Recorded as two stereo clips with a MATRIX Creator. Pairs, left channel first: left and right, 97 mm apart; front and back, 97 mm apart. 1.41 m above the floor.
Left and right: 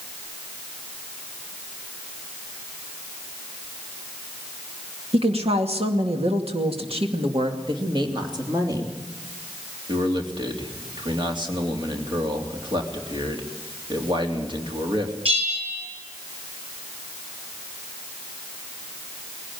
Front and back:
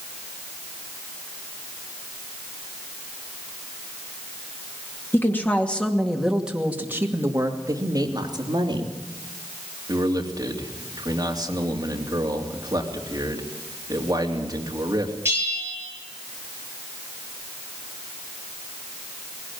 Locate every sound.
5.1 s a woman speaking: 70° right, 2.5 m; by 8.9 s 140° right, 3.5 m
9.9 s a man speaking: 130° right, 3 m
15.2 s a bell: 110° right, 9 m